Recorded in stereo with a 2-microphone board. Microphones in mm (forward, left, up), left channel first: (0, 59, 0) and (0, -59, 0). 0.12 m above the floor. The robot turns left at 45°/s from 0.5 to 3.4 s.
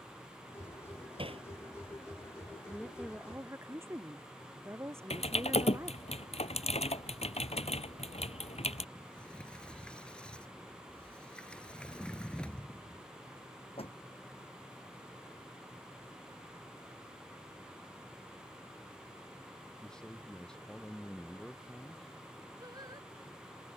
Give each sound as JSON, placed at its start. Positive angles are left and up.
{"t": 1.2, "sound": "hammering", "side_deg": -50}
{"t": 2.7, "sound": "a woman speaking", "azimuth_deg": 10}
{"t": 5.1, "sound": "typing on a keyboard", "side_deg": 60}
{"t": 8.9, "sound": "a sliding door", "side_deg": 10}
{"t": 13.8, "sound": "a door slam", "side_deg": 55}
{"t": 19.8, "sound": "a man speaking", "side_deg": 5}
{"t": 22.6, "sound": "singing", "side_deg": -35}